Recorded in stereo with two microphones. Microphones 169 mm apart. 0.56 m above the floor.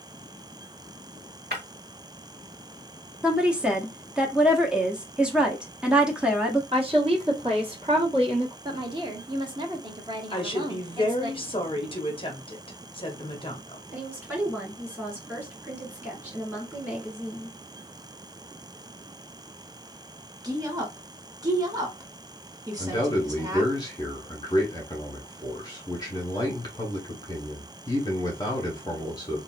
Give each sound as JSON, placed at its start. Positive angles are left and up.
{"t": 1.5, "sound": "breaking glass", "side_deg": -70, "distance_m": 1.0}
{"t": 3.2, "sound": "a woman speaking", "side_deg": -5, "distance_m": 0.6}
{"t": 6.7, "sound": "a woman speaking", "side_deg": -35, "distance_m": 1.3}
{"t": 8.7, "sound": "a woman speaking", "side_deg": -30, "distance_m": 0.8}
{"t": 10.3, "sound": "a woman speaking", "side_deg": 30, "distance_m": 0.9}
{"t": 13.9, "sound": "a woman speaking", "side_deg": -10, "distance_m": 1.8}
{"t": 20.4, "sound": "a woman speaking", "side_deg": -20, "distance_m": 1.0}
{"t": 22.8, "sound": "a man speaking", "side_deg": 25, "distance_m": 1.2}